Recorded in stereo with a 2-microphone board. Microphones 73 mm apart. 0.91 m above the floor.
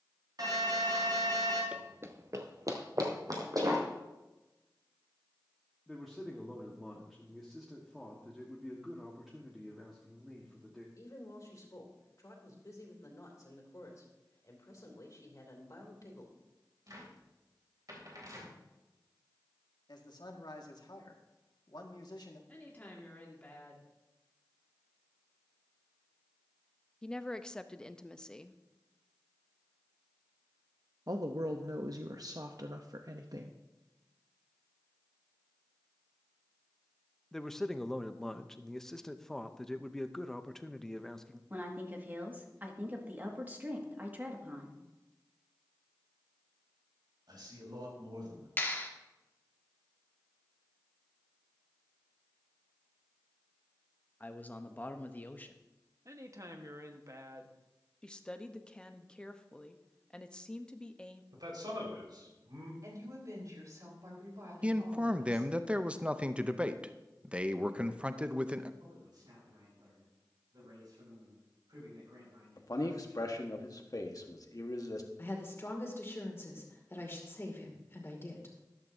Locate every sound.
0.4 s an alarm: 70° right (ahead or behind), 5 m
1.7 s running footsteps: 15° right (ahead or behind), 0.9 m; by 3.8 s 55° right (ahead or behind), 3 m
5.9 s a man speaking: centre (ahead or behind), 1.4 m
11.0 s a woman speaking: 50° left (ahead or behind), 3 m
16.9 s a cupboard door: 55° right (ahead or behind), 3 m
19.9 s a man speaking: 70° left (ahead or behind), 1.7 m
22.5 s a woman speaking: 25° left (ahead or behind), 1.9 m
27.0 s a woman speaking: 10° left (ahead or behind), 0.6 m
31.1 s a woman speaking: 60° right (ahead or behind), 0.7 m
37.3 s a man speaking: 5° left (ahead or behind), 0.6 m
41.5 s a woman speaking: 25° right (ahead or behind), 1.7 m
47.3 s a man speaking: 75° right (ahead or behind), 4.5 m
48.6 s a clap: 30° left (ahead or behind), 1.2 m
54.2 s a man speaking: 25° left (ahead or behind), 0.8 m
56.0 s a woman speaking: 45° right (ahead or behind), 1.2 m
58.0 s a woman speaking: 15° left (ahead or behind), 0.8 m
61.3 s a man speaking: 75° right (ahead or behind), 4.5 m
62.8 s a woman speaking: 50° right (ahead or behind), 4 m
64.6 s a man speaking: 15° right (ahead or behind), 0.5 m
68.8 s a man speaking: 75° right (ahead or behind), 7 m
72.6 s a man speaking: 55° left (ahead or behind), 1.3 m
75.2 s a woman speaking: 35° left (ahead or behind), 2.5 m